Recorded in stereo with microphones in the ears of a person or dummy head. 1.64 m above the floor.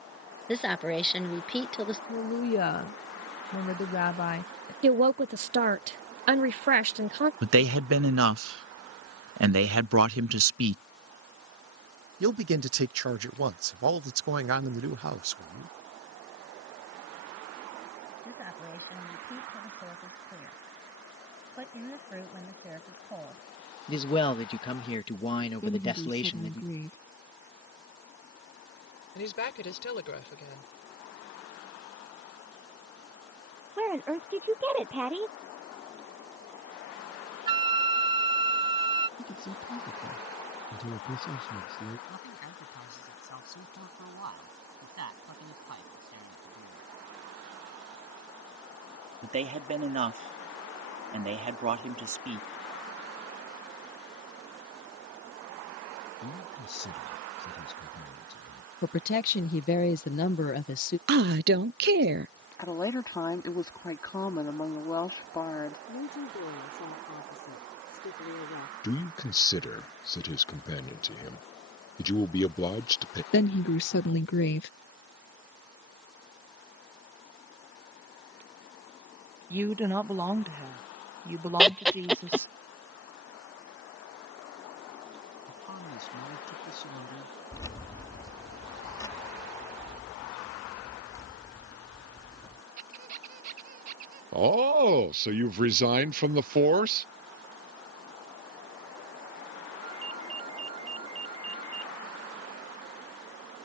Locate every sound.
0.5 s a woman speaking: 5° left (ahead or behind)
2.1 s a woman speaking: 45° left (ahead or behind)
4.8 s a woman speaking: 35° right (ahead or behind)
7.4 s a man speaking: 75° right (ahead or behind)
12.2 s a man speaking: 70° right (ahead or behind)
18.2 s a woman speaking: 10° right (ahead or behind)
23.9 s a man speaking: 30° left (ahead or behind)
25.6 s a woman speaking: 20° left (ahead or behind)
29.1 s a woman speaking: 60° left (ahead or behind)
33.8 s a woman speaking: 10° right (ahead or behind)
37.5 s a flute: 25° right (ahead or behind)
39.2 s a man speaking: 25° left (ahead or behind)
42.1 s a man speaking: 65° left (ahead or behind)
44.0 s a man speaking: 85° right
49.2 s a man speaking: 35° right (ahead or behind)
56.2 s a man speaking: 50° left (ahead or behind)
58.8 s a woman speaking: 50° left (ahead or behind)
61.1 s a woman speaking: 55° right (ahead or behind)
62.6 s a woman speaking: 20° left (ahead or behind)
65.9 s a woman speaking: 65° left (ahead or behind)
68.8 s a man speaking: 25° left (ahead or behind)
73.3 s a woman speaking: 60° left (ahead or behind)
79.5 s a woman speaking: 15° right (ahead or behind)
81.6 s laughter: centre (ahead or behind)
85.5 s a man speaking: 75° left (ahead or behind)
87.5 s keys jangling: 15° left (ahead or behind)
92.8 s a squeak: 45° right (ahead or behind)
94.3 s a man speaking: 50° right (ahead or behind)
99.8 s a ringtone: 35° right (ahead or behind)